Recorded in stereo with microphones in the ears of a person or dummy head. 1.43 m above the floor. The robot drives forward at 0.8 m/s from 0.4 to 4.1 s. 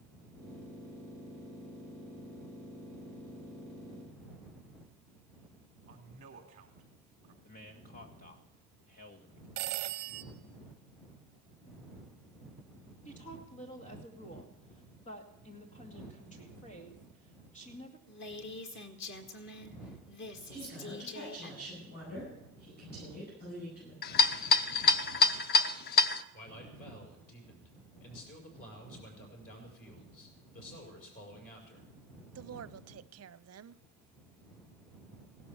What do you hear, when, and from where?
5.9 s a man speaking: 40° right (ahead or behind), 3.5 m
7.4 s a man speaking: 45° left (ahead or behind), 1.9 m
9.6 s a phone ringing: 35° right (ahead or behind), 0.7 m
13.1 s a woman speaking: 35° left (ahead or behind), 2.5 m
18.1 s a woman speaking: 60° left (ahead or behind), 1.8 m
20.5 s a woman speaking: 45° left (ahead or behind), 9.5 m
24.0 s a rattle: 55° left (ahead or behind), 0.5 m
26.3 s a man speaking: 75° left (ahead or behind), 6 m
32.4 s a woman speaking: 75° right (ahead or behind), 0.6 m